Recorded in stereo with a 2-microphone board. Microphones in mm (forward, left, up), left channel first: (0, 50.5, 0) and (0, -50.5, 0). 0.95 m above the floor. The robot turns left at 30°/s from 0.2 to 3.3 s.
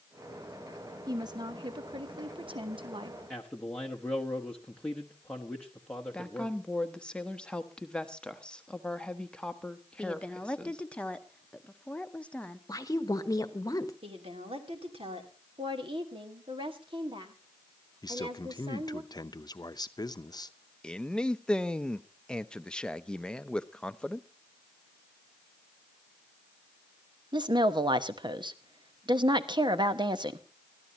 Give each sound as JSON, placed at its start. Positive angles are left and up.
{"t": 1.1, "sound": "a woman speaking", "azimuth_deg": -50, "distance_m": 0.9}
{"t": 3.3, "sound": "a man speaking", "side_deg": 10, "distance_m": 1.1}
{"t": 6.1, "sound": "a woman speaking", "side_deg": 10, "distance_m": 1.1}
{"t": 10.0, "sound": "a woman speaking", "side_deg": 10, "distance_m": 1.0}
{"t": 12.7, "sound": "a woman speaking", "side_deg": 35, "distance_m": 1.2}
{"t": 14.0, "sound": "a woman speaking", "side_deg": -70, "distance_m": 3.0}
{"t": 15.6, "sound": "a woman speaking", "side_deg": -60, "distance_m": 1.8}
{"t": 18.0, "sound": "a man speaking", "side_deg": 40, "distance_m": 0.7}
{"t": 20.8, "sound": "a man speaking", "side_deg": 10, "distance_m": 0.6}
{"t": 27.3, "sound": "a woman speaking", "side_deg": -50, "distance_m": 0.9}